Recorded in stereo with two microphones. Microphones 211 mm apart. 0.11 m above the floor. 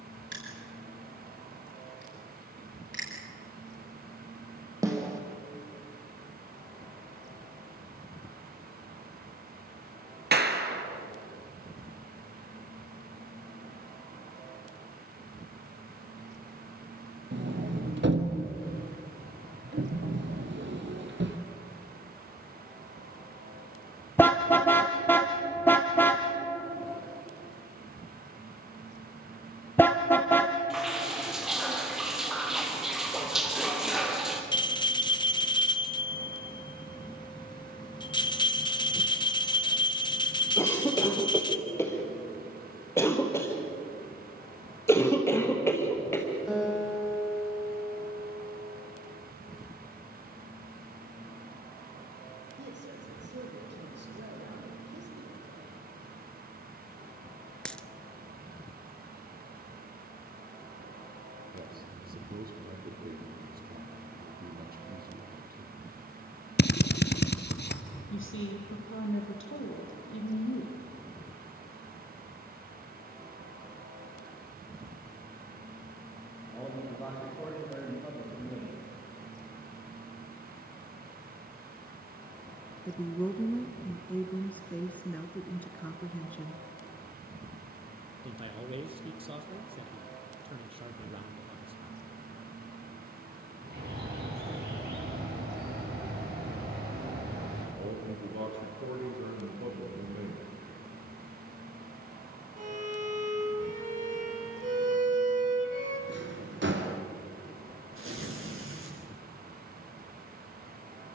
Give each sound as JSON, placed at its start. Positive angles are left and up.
{"t": 0.3, "sound": "crushing", "side_deg": -55, "distance_m": 6.0}
{"t": 4.8, "sound": "a snare drum", "side_deg": -15, "distance_m": 3.5}
{"t": 10.3, "sound": "a clap", "side_deg": -50, "distance_m": 2.0}
{"t": 17.3, "sound": "a sliding door", "side_deg": -60, "distance_m": 2.5}
{"t": 24.2, "sound": "a car horn", "side_deg": 10, "distance_m": 2.0}
{"t": 30.7, "sound": "dripping", "side_deg": 0, "distance_m": 4.0}
{"t": 34.5, "sound": "a bell", "side_deg": 20, "distance_m": 1.1}
{"t": 40.6, "sound": "a cough", "side_deg": 10, "distance_m": 4.0}
{"t": 46.5, "sound": "a guitar", "side_deg": -5, "distance_m": 7.0}
{"t": 52.6, "sound": "a man speaking", "side_deg": -55, "distance_m": 5.5}
{"t": 57.6, "sound": "a dropped coin", "side_deg": 5, "distance_m": 0.6}
{"t": 61.5, "sound": "a man speaking", "side_deg": -45, "distance_m": 4.0}
{"t": 66.6, "sound": "a drill", "side_deg": 55, "distance_m": 1.0}
{"t": 68.1, "sound": "a woman speaking", "side_deg": 70, "distance_m": 4.5}
{"t": 76.5, "sound": "a man speaking", "side_deg": 5, "distance_m": 7.0}
{"t": 82.8, "sound": "a woman speaking", "side_deg": 5, "distance_m": 1.2}
{"t": 88.2, "sound": "a man speaking", "side_deg": -25, "distance_m": 1.5}
{"t": 93.6, "sound": "a bird", "side_deg": -50, "distance_m": 9.5}
{"t": 97.8, "sound": "a man speaking", "side_deg": -65, "distance_m": 4.0}
{"t": 102.6, "sound": "a violin", "side_deg": -40, "distance_m": 4.0}
{"t": 106.1, "sound": "a drawer", "side_deg": -60, "distance_m": 3.5}
{"t": 107.9, "sound": "tearing paper", "side_deg": -75, "distance_m": 8.0}